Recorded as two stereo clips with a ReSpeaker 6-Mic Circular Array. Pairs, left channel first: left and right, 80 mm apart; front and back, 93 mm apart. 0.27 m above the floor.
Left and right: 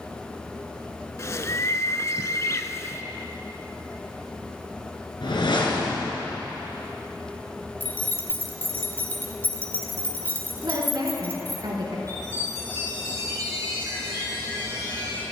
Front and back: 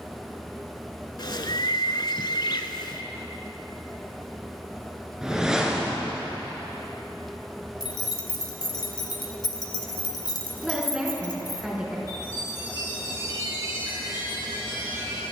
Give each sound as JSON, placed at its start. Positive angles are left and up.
{"t": 1.2, "sound": "a bird", "azimuth_deg": 40, "distance_m": 0.6}
{"t": 5.2, "sound": "a whoosh", "azimuth_deg": 100, "distance_m": 2.5}
{"t": 7.8, "sound": "keys jangling", "azimuth_deg": 30, "distance_m": 1.6}
{"t": 10.6, "sound": "a woman speaking", "azimuth_deg": -100, "distance_m": 4.0}
{"t": 12.1, "sound": "a chime", "azimuth_deg": -135, "distance_m": 6.5}